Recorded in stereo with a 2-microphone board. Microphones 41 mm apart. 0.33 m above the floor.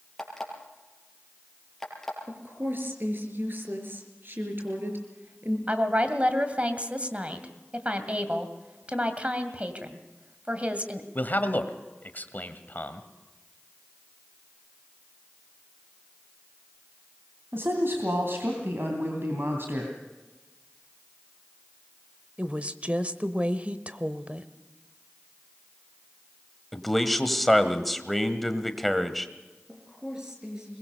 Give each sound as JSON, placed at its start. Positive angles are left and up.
{"t": 0.2, "sound": "an alarm clock", "side_deg": 10, "distance_m": 4.5}
{"t": 2.3, "sound": "a woman speaking", "side_deg": -55, "distance_m": 4.5}
{"t": 5.7, "sound": "a woman speaking", "side_deg": -30, "distance_m": 2.0}
{"t": 11.2, "sound": "a man speaking", "side_deg": 45, "distance_m": 1.8}
{"t": 17.5, "sound": "a man speaking", "side_deg": -60, "distance_m": 2.5}
{"t": 22.4, "sound": "a woman speaking", "side_deg": -30, "distance_m": 1.0}
{"t": 26.7, "sound": "a man speaking", "side_deg": 0, "distance_m": 1.5}
{"t": 29.7, "sound": "a woman speaking", "side_deg": -15, "distance_m": 5.0}